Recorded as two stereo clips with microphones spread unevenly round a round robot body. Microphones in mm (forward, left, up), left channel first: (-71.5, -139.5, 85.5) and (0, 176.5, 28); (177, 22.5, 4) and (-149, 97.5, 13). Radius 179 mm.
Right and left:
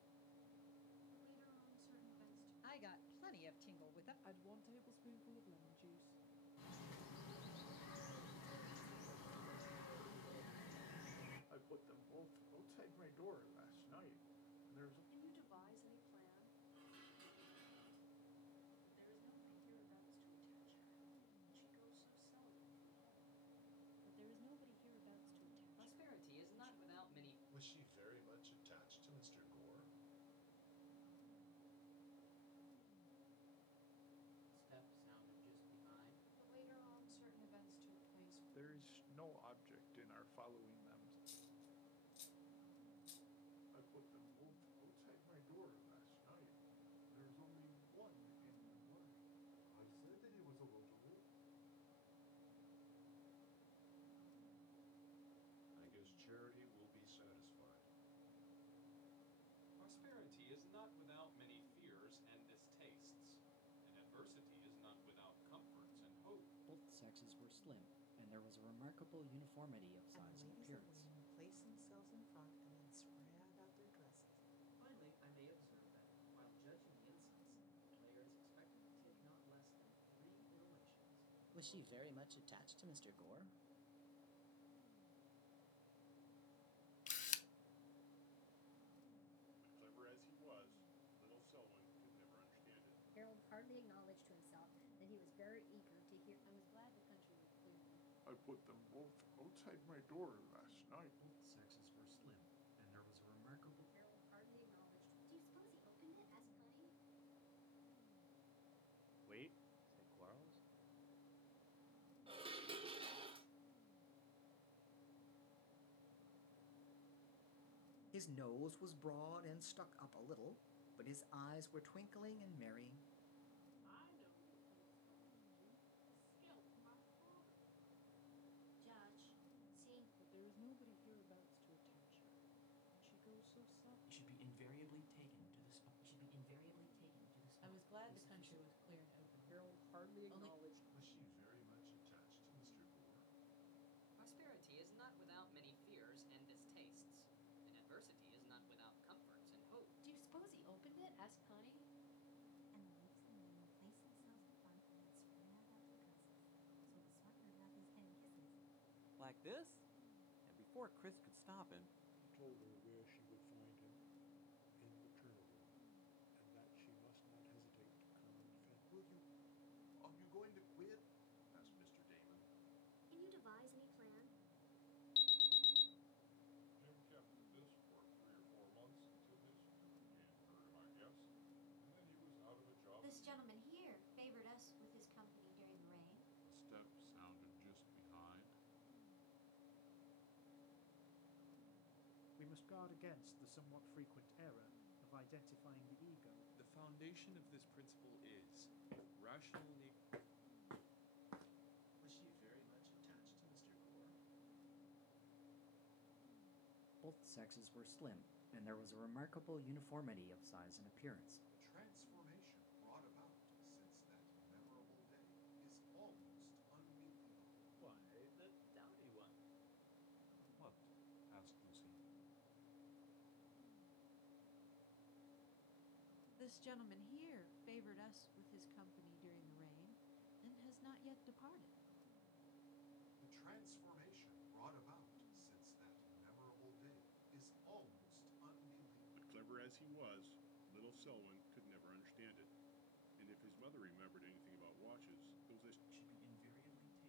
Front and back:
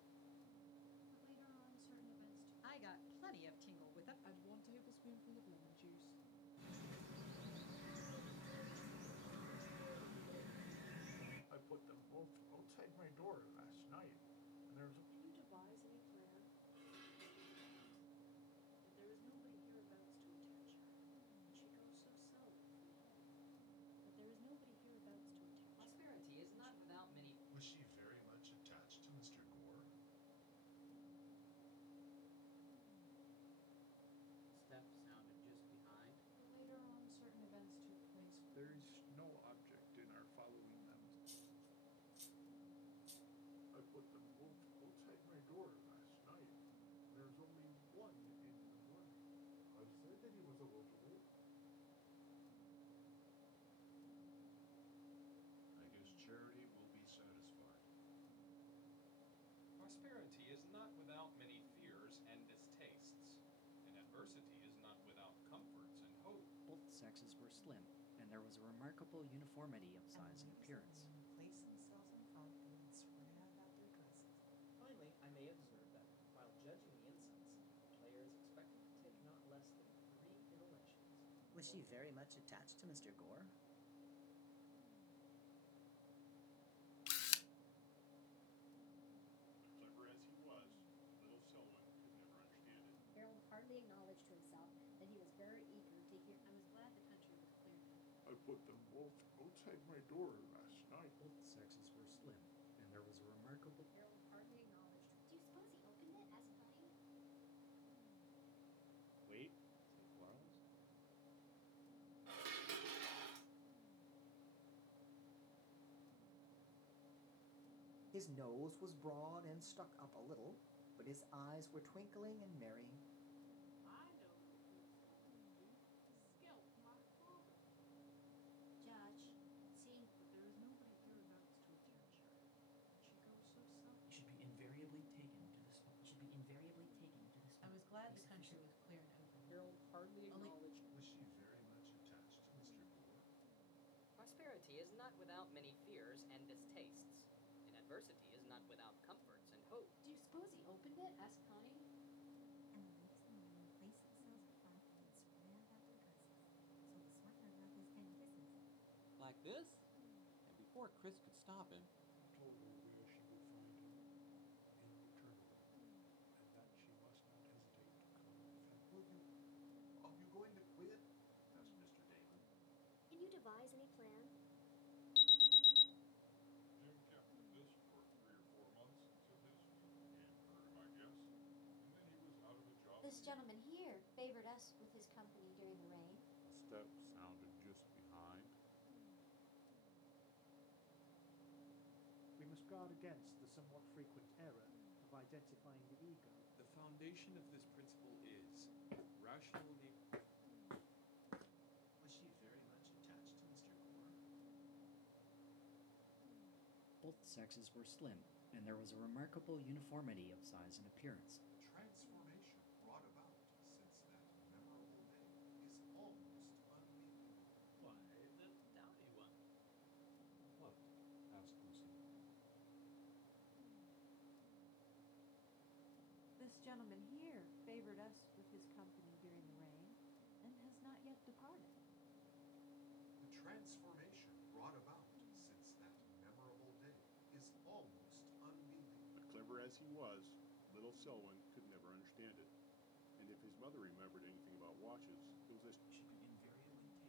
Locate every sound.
1.1 s a woman speaking: 125° left, 5.5 m
2.6 s a woman speaking: 40° right, 0.8 m
4.2 s a woman speaking: 5° right, 0.6 m
6.6 s a bird: 130° right, 2.5 m
11.5 s a man speaking: 50° right, 1.5 m
15.1 s a woman speaking: 120° right, 1.6 m
16.7 s dishes clattering: 125° left, 4 m
18.8 s a woman speaking: 95° left, 5 m
24.1 s a woman speaking: 105° left, 0.9 m
25.8 s a man speaking: 145° right, 1.8 m
27.5 s a man speaking: 145° left, 3.5 m
34.5 s a man speaking: 115° left, 4.5 m
36.4 s a woman speaking: 120° right, 3 m
38.5 s a man speaking: 150° left, 0.9 m
41.3 s a dropped coin: 120° right, 2.5 m
43.7 s a man speaking: 120° left, 5 m
49.7 s a man speaking: 110° right, 2.5 m
55.8 s a man speaking: 125° left, 3 m
59.8 s a man speaking: 105° left, 4.5 m
66.7 s a man speaking: 75° left, 0.6 m
70.1 s a woman speaking: 165° left, 1.7 m
74.8 s a man speaking: 75° left, 1.9 m
81.5 s a man speaking: 90° left, 0.7 m
87.1 s a camera shutter: 30° right, 0.6 m
89.6 s a man speaking: 155° left, 3 m
93.2 s a woman speaking: 60° right, 1.1 m
96.5 s a woman speaking: 20° right, 1.1 m
98.3 s a man speaking: 10° left, 1.2 m
101.2 s a man speaking: 65° left, 2 m
103.9 s a woman speaking: 125° left, 4 m
105.3 s a woman speaking: 135° left, 4.5 m
109.3 s a man speaking: 125° left, 0.6 m
112.3 s dishes clattering: 145° left, 1.1 m
118.1 s a man speaking: 120° right, 0.8 m
123.8 s a woman speaking: 120° left, 5 m
128.8 s a woman speaking: 120° left, 3 m
130.2 s a woman speaking: straight behind, 0.8 m
134.1 s a man speaking: 130° right, 2 m
136.0 s a man speaking: 110° left, 4 m
137.6 s a woman speaking: 150° left, 2.5 m
139.5 s a woman speaking: 40° left, 0.8 m
140.9 s a man speaking: 110° left, 3 m
144.2 s a man speaking: 70° left, 1.6 m
150.0 s a woman speaking: 90° right, 1.7 m
152.7 s a woman speaking: 100° left, 3.5 m
159.2 s a man speaking: 115° left, 0.6 m
162.2 s a man speaking: 170° right, 1.1 m
168.9 s a man speaking: 95° right, 2 m
173.1 s a woman speaking: 55° left, 1.3 m
175.2 s an alarm: 50° right, 0.8 m
176.8 s a man speaking: 150° left, 3.5 m
183.0 s a woman speaking: 60° left, 1.6 m
186.4 s a man speaking: 85° left, 1.1 m
192.4 s a man speaking: 100° right, 0.8 m
196.6 s a man speaking: 50° right, 0.8 m
198.9 s footsteps: 135° left, 3.5 m; by 201.5 s 115° left, 1.5 m
202.0 s a man speaking: 125° left, 4 m
207.0 s a man speaking: 5° right, 0.8 m
211.5 s a man speaking: 135° left, 3.5 m
217.8 s a man speaking: 155° left, 1.9 m
220.4 s a man speaking: 80° right, 1.0 m
226.4 s a woman speaking: 90° right, 0.8 m
233.2 s a man speaking: 105° left, 4.5 m
239.2 s a man speaking: 90° left, 0.8 m
245.9 s a man speaking: 130° left, 5.5 m